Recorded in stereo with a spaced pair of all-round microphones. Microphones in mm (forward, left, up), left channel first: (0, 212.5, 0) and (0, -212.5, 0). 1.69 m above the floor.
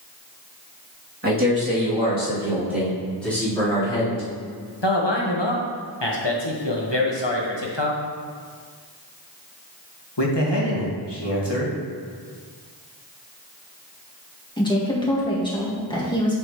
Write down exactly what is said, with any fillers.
I dare say you are, said the old thing, to see Bernard hanged. Tell why, Mom? Asked Betsy, feeling very sorry for Tick-Tock. With the hen, she answered. And Jacob told Rachel that he was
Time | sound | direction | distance
1.2 | a man speaking | 30° right (ahead or behind) | 3 m
4.8 | a man speaking | 75° left (ahead or behind) | 1.7 m
10.2 | a man speaking | 70° left (ahead or behind) | 2.5 m
14.6 | a woman speaking | 10° left (ahead or behind) | 2 m